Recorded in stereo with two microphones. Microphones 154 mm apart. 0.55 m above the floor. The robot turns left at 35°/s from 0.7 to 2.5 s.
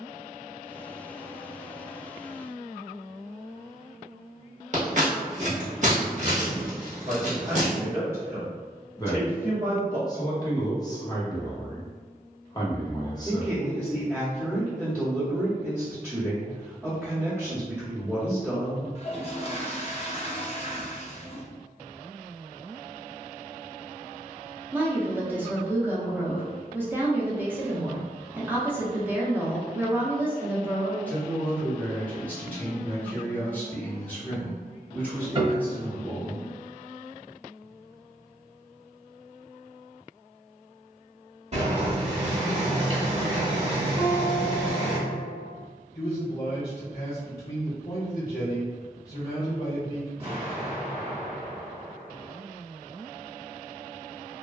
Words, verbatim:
Right. Thinking is the accurate and deliberate instituting of connections between what is done. My eucalyptus or blue gum grove was down near the big sycamore and opposite the bare knoll where Romulus and the burrower. Several other rarities detained my curiosity in this ring, which was inestimable. He was obliged to pass between the point of the jetty, surmounted by a beacon.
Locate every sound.
4.7 s scissors: 50° right (ahead or behind), 1.0 m
7.0 s a man speaking: 15° right (ahead or behind), 1.7 m
9.0 s a man speaking: 25° left (ahead or behind), 0.8 m
13.2 s a man speaking: 10° right (ahead or behind), 0.9 m
18.9 s a toilet flushing: 40° left (ahead or behind), 0.5 m
24.7 s a woman speaking: 15° right (ahead or behind), 0.7 m
31.1 s a man speaking: 10° left (ahead or behind), 1.1 m
35.4 s a piano: 30° right (ahead or behind), 0.8 m
41.5 s boiling: 45° right (ahead or behind), 1.5 m
44.0 s a guitar: centre (ahead or behind), 0.8 m
46.0 s a man speaking: 30° left (ahead or behind), 1.2 m
50.2 s an explosion: 20° right (ahead or behind), 1.5 m